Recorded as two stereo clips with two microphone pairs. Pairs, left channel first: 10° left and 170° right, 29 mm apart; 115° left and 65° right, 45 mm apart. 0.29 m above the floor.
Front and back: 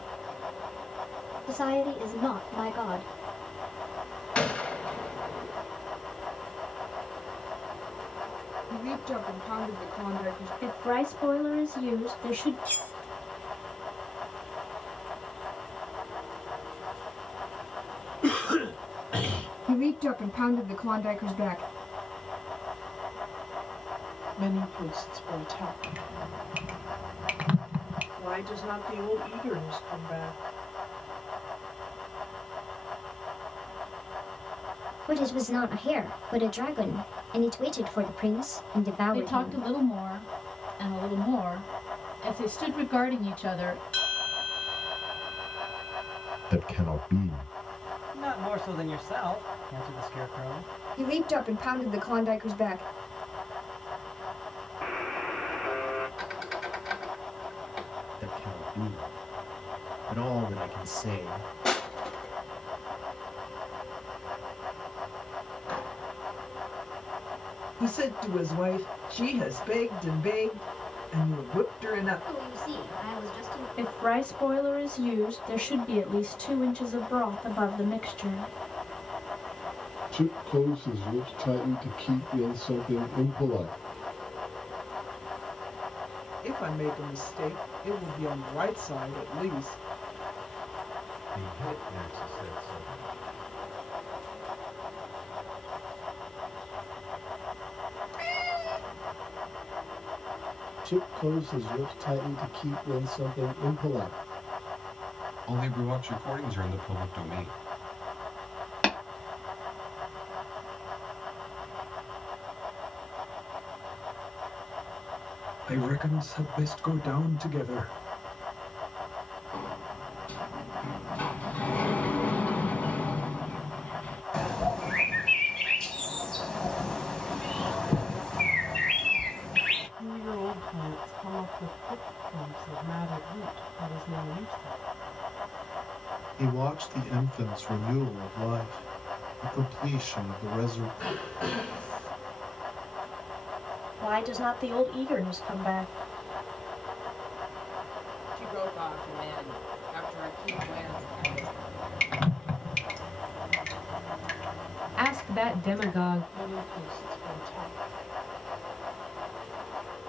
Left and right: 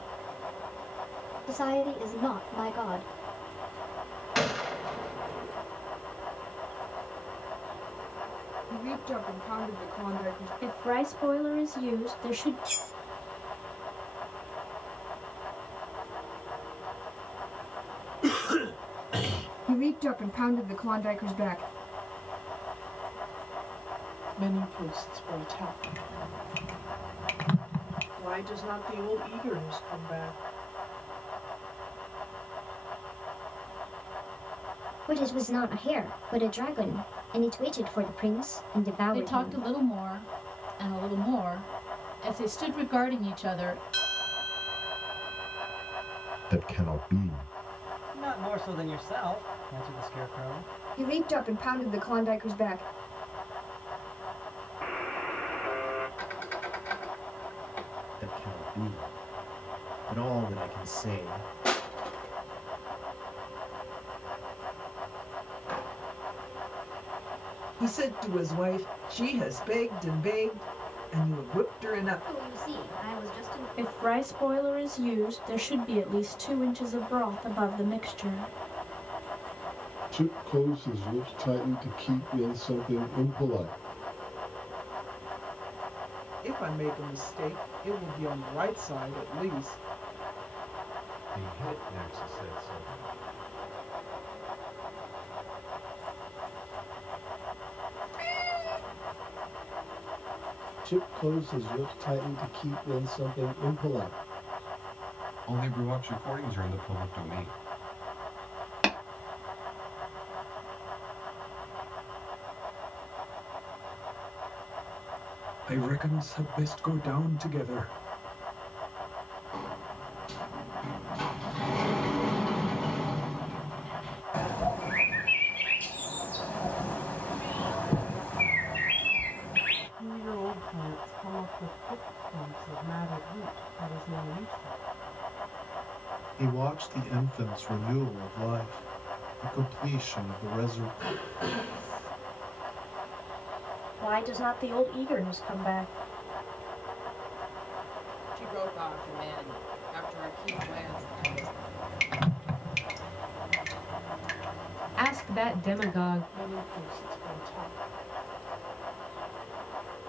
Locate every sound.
1.5 s a woman speaking: 50° left, 1.8 m
4.3 s a gunshot: 30° left, 0.7 m
8.7 s a woman speaking: 70° left, 1.7 m
10.6 s a woman speaking: 5° left, 1.8 m
12.7 s cutlery clinking: 15° left, 1.4 m
18.2 s a cough: 20° left, 2 m
19.7 s a woman speaking: 60° left, 2.5 m
24.4 s a woman speaking: 40° right, 0.9 m
25.8 s dripping: 155° left, 0.6 m
28.2 s a woman speaking: 5° right, 1.2 m
35.1 s a woman speaking: 105° left, 0.9 m
39.1 s a woman speaking: 25° left, 1.3 m
43.9 s a bell: 45° left, 2 m
46.5 s a man speaking: 150° right, 1.2 m
48.1 s a man speaking: 85° right, 1.6 m
51.0 s a woman speaking: 110° left, 0.9 m
54.8 s a buzzer: 35° left, 1.9 m
56.2 s a squeak: 110° left, 1.2 m
58.2 s a man speaking: 100° left, 1.6 m
61.6 s crushing: 65° left, 0.6 m
65.7 s a gunshot: 60° left, 2 m
67.8 s a woman speaking: 30° left, 1.2 m
72.3 s a woman speaking: 50° left, 2.5 m
73.8 s a woman speaking: 25° left, 1.5 m
80.1 s a man speaking: 35° left, 1.2 m
86.4 s a woman speaking: 15° right, 1.3 m
91.3 s a man speaking: 20° left, 2 m
97.9 s a cat meowing: 65° left, 0.9 m
100.8 s a man speaking: 145° left, 0.9 m
105.5 s a man speaking: 150° left, 1.2 m
108.8 s tapping: 10° left, 1.8 m
115.7 s a woman speaking: straight ahead, 0.9 m
119.5 s a sliding door: 40° left, 0.6 m
124.3 s a bird: 70° left, 0.6 m
130.0 s a woman speaking: 130° left, 1.5 m
136.4 s a man speaking: 70° left, 1.8 m
141.0 s throat clearing: 60° left, 1.9 m
144.0 s a woman speaking: 130° left, 1.5 m
148.4 s a woman speaking: 15° left, 1.4 m
150.5 s dripping: 10° left, 1.1 m
155.0 s a woman speaking: 150° right, 1.0 m
156.3 s a woman speaking: 20° right, 1.0 m